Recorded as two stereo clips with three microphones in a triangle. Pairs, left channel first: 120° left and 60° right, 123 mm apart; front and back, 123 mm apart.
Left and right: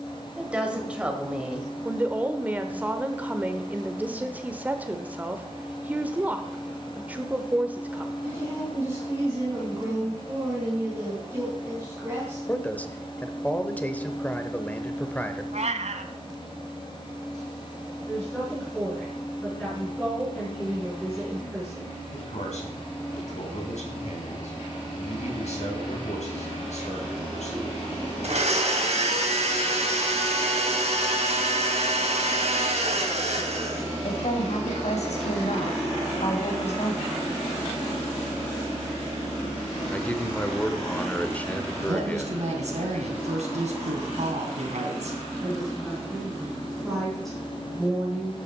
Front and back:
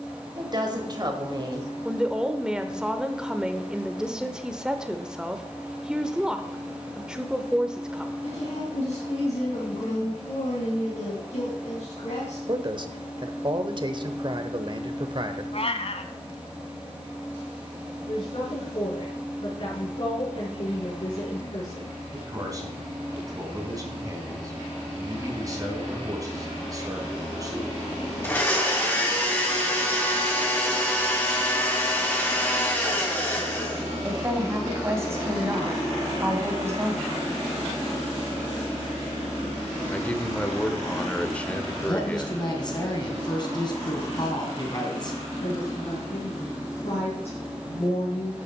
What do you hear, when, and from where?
0.3 s a woman speaking: 140° right, 1.9 m
1.9 s a woman speaking: 110° right, 0.8 m
8.2 s a woman speaking: 10° left, 3.5 m
12.5 s a man speaking: 170° right, 1.0 m
15.5 s a cat meowing: 40° right, 0.9 m
18.1 s a woman speaking: 35° left, 5 m
22.1 s a man speaking: 120° left, 3.5 m
28.2 s a blender: 75° right, 3 m
34.0 s a woman speaking: 115° left, 2.5 m
39.9 s a man speaking: 60° left, 1.0 m
41.9 s a woman speaking: 50° right, 3 m
45.4 s a woman speaking: 30° left, 4 m